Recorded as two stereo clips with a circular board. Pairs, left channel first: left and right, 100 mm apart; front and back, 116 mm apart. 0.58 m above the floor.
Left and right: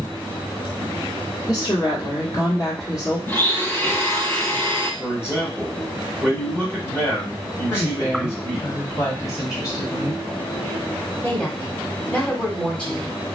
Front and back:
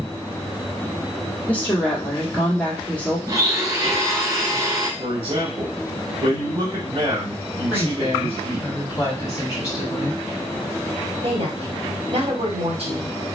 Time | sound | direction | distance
1.5 | a woman speaking | 70° left | 1.5 m
3.3 | a blender | 145° left | 0.7 m
5.0 | a man speaking | 155° left | 1.3 m
7.7 | a woman speaking | 45° left | 1.6 m
11.2 | a woman speaking | 170° left | 1.3 m